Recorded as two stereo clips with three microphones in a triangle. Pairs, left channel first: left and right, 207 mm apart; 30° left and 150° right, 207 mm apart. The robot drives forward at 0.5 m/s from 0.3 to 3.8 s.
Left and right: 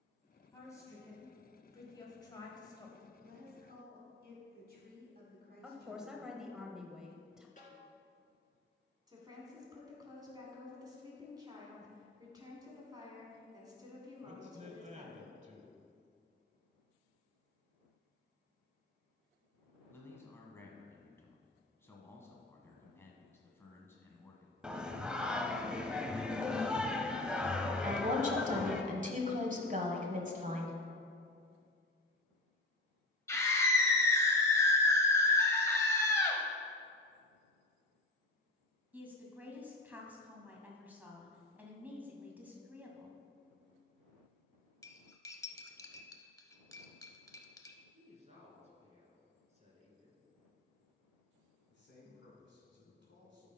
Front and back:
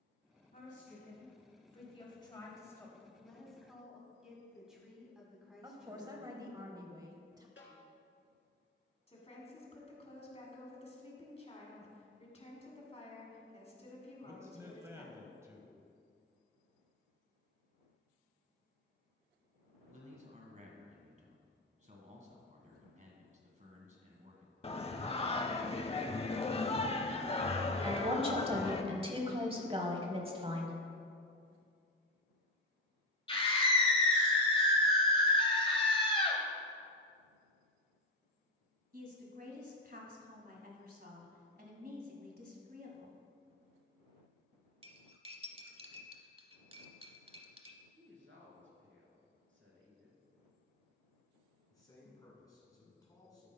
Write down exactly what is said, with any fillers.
Horror-stricken, Fritjof tried to stop him. Let us call it the Tree of the Christ. Of course, I ride the army way. So Francis put the clothes back over the sleeping child, returned to the fire, and stood a few moments with his gun. What's Ned Land up to? Lilies are rare in autumn. So also are their companions, the ferns and orchids. And one chopped onion and two cloves of garlic minced fine. He is the greatest coxcomb I ever saw, and amazingly disagreeable. He is always pale, said Edith. The same purpose as in the tall soldier.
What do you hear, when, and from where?
0.5 s a woman speaking: 20° left, 1.7 m; by 3.1 s 105° left, 1.3 m
3.2 s a woman speaking: 55° right, 2 m; by 6.3 s 65° right, 2 m
5.6 s a woman speaking: 170° right, 1.1 m
7.6 s a snare drum: 45° left, 2.5 m
9.1 s a woman speaking: 25° right, 2 m
14.2 s a man speaking: 85° right, 1.4 m
19.9 s a man speaking: 165° left, 1.7 m
24.6 s singing: 10° right, 0.6 m
27.8 s a woman speaking: 105° right, 1.3 m
33.3 s a scream: 35° left, 1.0 m
38.9 s a woman speaking: 170° right, 1.6 m
44.8 s cutlery clinking: 160° left, 0.7 m
47.9 s a woman speaking: 145° right, 2.5 m
51.7 s a man speaking: 95° left, 2 m